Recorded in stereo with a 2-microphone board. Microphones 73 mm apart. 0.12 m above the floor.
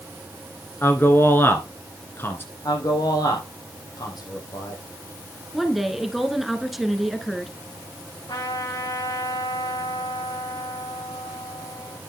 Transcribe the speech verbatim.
I'll go all out, Constable. I'll go all out, Constable replied. One day, a golden opportunity occurred.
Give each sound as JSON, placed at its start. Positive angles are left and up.
{"t": 0.8, "sound": "a man speaking", "side_deg": 30, "distance_m": 1.7}
{"t": 2.6, "sound": "a man speaking", "side_deg": 60, "distance_m": 4.5}
{"t": 5.5, "sound": "a woman speaking", "side_deg": -5, "distance_m": 1.4}
{"t": 8.3, "sound": "a trumpet", "side_deg": 75, "distance_m": 6.0}